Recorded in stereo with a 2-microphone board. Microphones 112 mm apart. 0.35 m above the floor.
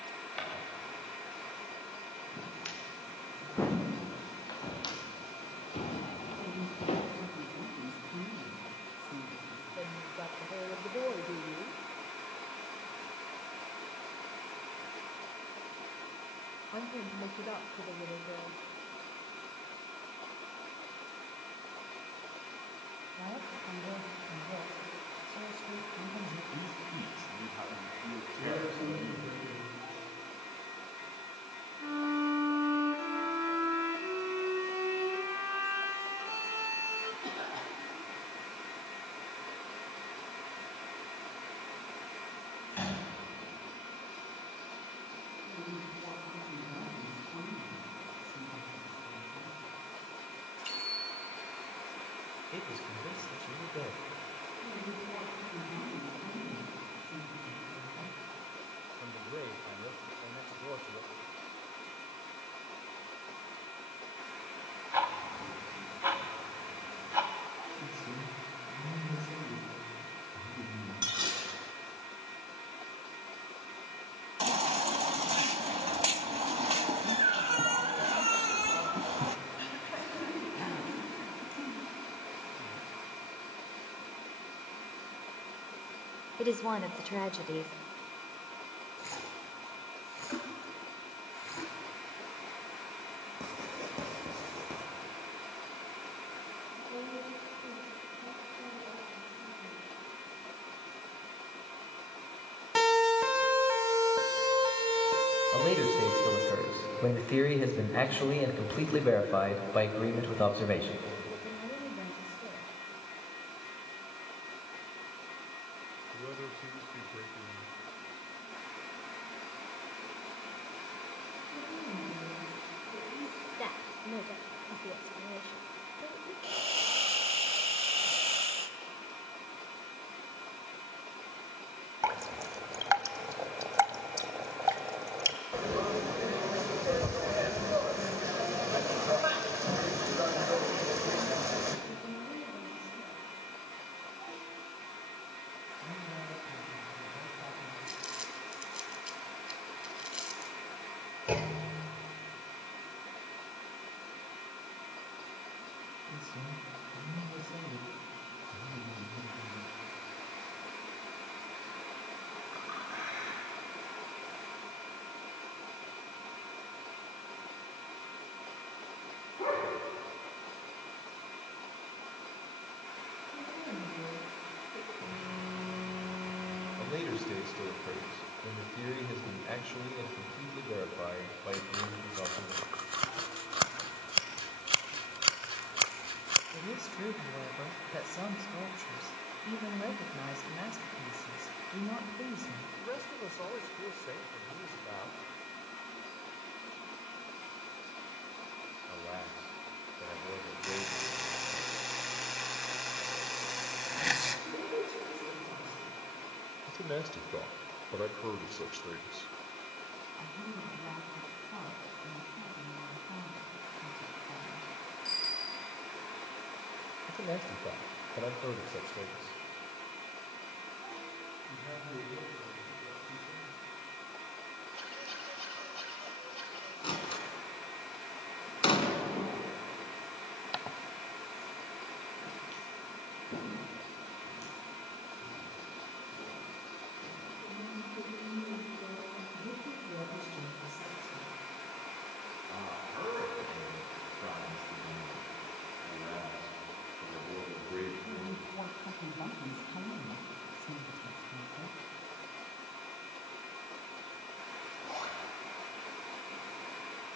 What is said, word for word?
Got the hair of the boy, do you? I'm going to make it up to the little girl. Right, under, under. Seriously, even with these beats, we haven't feel terrible. It was convinced that you were dead. From the grave, I looked, or next door to it. It is one of the tragedies. A later stage still occurs, when the theory has been actually and completely verified by agreement with observation. The weather seems to be breaking. That, no doubt, is the explanation. A later stage still occurs, when the theory has been actually and completely verified by agreement with observation. It is true, however, that some sculptures, even recognized masterpieces, do not please me. The rest of us always feel safe when he is about. Alas, that I bore the great. It's a nasty thought, but I've heard of such things. I heard of the Galactic Park and the cabin where I found it. It's a nasty thought, but I've heard of such things. You have the idea for a pickup people? A hurricane tries to do me. Alas, that I bore the great wind. What couple buttons claim sympathy people?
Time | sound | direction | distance
0.4 | footsteps | 5° left (ahead or behind) | 6.5 m
6.3 | a woman speaking | 55° right (ahead or behind) | 4 m
9.8 | a woman speaking | 5° left (ahead or behind) | 0.8 m
16.7 | a woman speaking | 40° left (ahead or behind) | 1.0 m
23.2 | a woman speaking | 50° right (ahead or behind) | 2 m
26.5 | a man speaking | 35° right (ahead or behind) | 3 m
28.4 | a man speaking | 55° right (ahead or behind) | 4.5 m
31.8 | a violin | 25° right (ahead or behind) | 1.9 m
37.2 | a cough | 40° right (ahead or behind) | 4 m
42.8 | a gunshot | 20° left (ahead or behind) | 2.5 m
45.4 | a woman speaking | 25° left (ahead or behind) | 7.5 m
50.6 | a bicycle bell | 85° right | 5.5 m
52.5 | a man speaking | 10° left (ahead or behind) | 1.7 m
54.6 | a woman speaking | 40° left (ahead or behind) | 9.5 m
59.0 | a man speaking | 30° right (ahead or behind) | 1.0 m
64.9 | ticking | 25° right (ahead or behind) | 1.3 m
67.8 | a man speaking | centre (ahead or behind) | 5.5 m
71.0 | dishes clattering | 45° right (ahead or behind) | 2.5 m
74.4 | a baby crying | 70° right (ahead or behind) | 0.7 m
79.5 | throat clearing | 20° left (ahead or behind) | 2.5 m
86.4 | a woman speaking | 10° left (ahead or behind) | 0.8 m
89.0 | a splash | 25° left (ahead or behind) | 3 m
93.4 | writing | 30° right (ahead or behind) | 5.5 m
96.8 | a woman speaking | 15° right (ahead or behind) | 7 m
102.8 | a siren | centre (ahead or behind) | 2 m
105.5 | a man speaking | 15° left (ahead or behind) | 1.8 m
111.3 | a woman speaking | 20° left (ahead or behind) | 1.3 m
116.1 | a man speaking | 15° right (ahead or behind) | 1.1 m
121.5 | a woman speaking | 65° left (ahead or behind) | 4.5 m
123.6 | a woman speaking | 15° left (ahead or behind) | 1.0 m
126.4 | a hiss | 60° right (ahead or behind) | 0.6 m
132.0 | dripping | 30° right (ahead or behind) | 0.8 m
135.5 | frying | 30° right (ahead or behind) | 1.7 m
141.9 | a woman speaking | 75° left (ahead or behind) | 6.5 m
145.8 | a man speaking | 10° right (ahead or behind) | 3 m
147.9 | crumpling | 10° right (ahead or behind) | 1.4 m
151.3 | a clunk | 15° right (ahead or behind) | 1.4 m
156.1 | a man speaking | 45° right (ahead or behind) | 1.8 m
162.5 | a clink | 25° right (ahead or behind) | 9.5 m
169.4 | a dog barking | 65° left (ahead or behind) | 9 m
173.3 | a woman speaking | 75° left (ahead or behind) | 5.5 m
175.0 | a phone buzzing | 25° right (ahead or behind) | 6.5 m
176.8 | a man speaking | 5° left (ahead or behind) | 1.9 m
181.5 | scissors | 50° right (ahead or behind) | 0.6 m
186.5 | a woman speaking | 5° right (ahead or behind) | 1.3 m
192.8 | a man speaking | 25° left (ahead or behind) | 1.2 m
198.9 | a man speaking | 10° right (ahead or behind) | 1.6 m
200.6 | a buzzer | centre (ahead or behind) | 1.0 m
204.3 | a woman speaking | 50° right (ahead or behind) | 6.5 m
206.7 | a man speaking | centre (ahead or behind) | 0.9 m
210.2 | a woman speaking | 10° left (ahead or behind) | 2.5 m
215.1 | a bicycle bell | 5° left (ahead or behind) | 3 m
217.1 | a man speaking | 35° left (ahead or behind) | 1.0 m
221.5 | a man speaking | 10° right (ahead or behind) | 6 m
224.8 | a squeak | 65° right (ahead or behind) | 6 m
226.8 | a door slam | 50° left (ahead or behind) | 2.5 m
230.5 | footsteps | 10° left (ahead or behind) | 0.7 m
237.4 | a woman speaking | 60° left (ahead or behind) | 10 m
239.3 | a woman speaking | 70° right (ahead or behind) | 3.5 m
242.5 | a man speaking | 35° right (ahead or behind) | 5 m
245.8 | a man speaking | 5° right (ahead or behind) | 5 m
248.0 | a woman speaking | 60° left (ahead or behind) | 2.0 m
254.7 | a zipper | 35° left (ahead or behind) | 5.5 m